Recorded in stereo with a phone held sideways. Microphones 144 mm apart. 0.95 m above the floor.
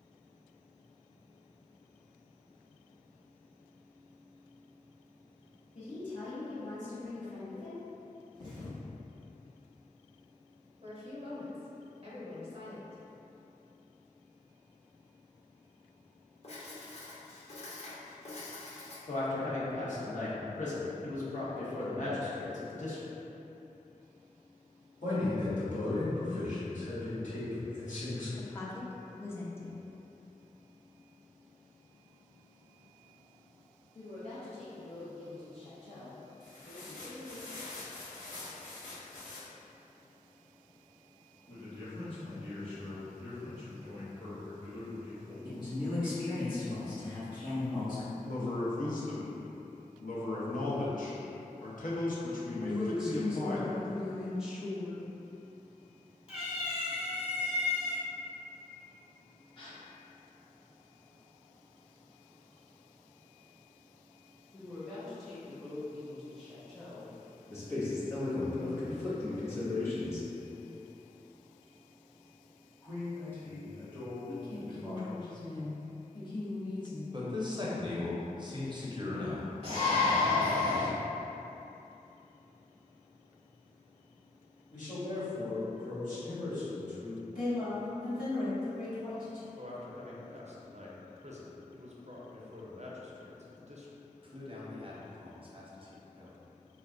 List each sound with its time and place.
5.8 s a woman speaking: 55° left (ahead or behind), 1.4 m
8.3 s a thud: 35° left (ahead or behind), 1.0 m
10.8 s a woman speaking: 40° right (ahead or behind), 0.6 m
16.4 s writing: 50° left (ahead or behind), 0.7 m
19.1 s a man speaking: 60° left (ahead or behind), 0.8 m
25.0 s a man speaking: 60° left (ahead or behind), 1.6 m
28.4 s a woman speaking: 15° left (ahead or behind), 0.5 m
34.0 s a woman speaking: 50° left (ahead or behind), 0.6 m
36.4 s tearing paper: 60° left (ahead or behind), 1.3 m
41.5 s a man speaking: 30° left (ahead or behind), 1.5 m
45.4 s a man speaking: 30° left (ahead or behind), 1.7 m
48.2 s a man speaking: 70° left (ahead or behind), 0.7 m
52.7 s a woman speaking: 5° right (ahead or behind), 0.7 m
56.3 s a cat meowing: 45° left (ahead or behind), 1.3 m
59.5 s a gasp: 40° left (ahead or behind), 0.8 m
64.5 s a woman speaking: 5° left (ahead or behind), 0.8 m
67.5 s a man speaking: 15° left (ahead or behind), 1.0 m
72.8 s a man speaking: 15° left (ahead or behind), 1.3 m
74.3 s a woman speaking: 30° left (ahead or behind), 0.8 m
77.1 s a man speaking: 30° right (ahead or behind), 0.6 m
79.6 s a shout: 30° right (ahead or behind), 0.7 m
84.7 s a man speaking: 60° left (ahead or behind), 1.7 m
87.3 s a woman speaking: 70° left (ahead or behind), 1.9 m
89.6 s a man speaking: 50° right (ahead or behind), 0.5 m
94.2 s a man speaking: 40° right (ahead or behind), 0.6 m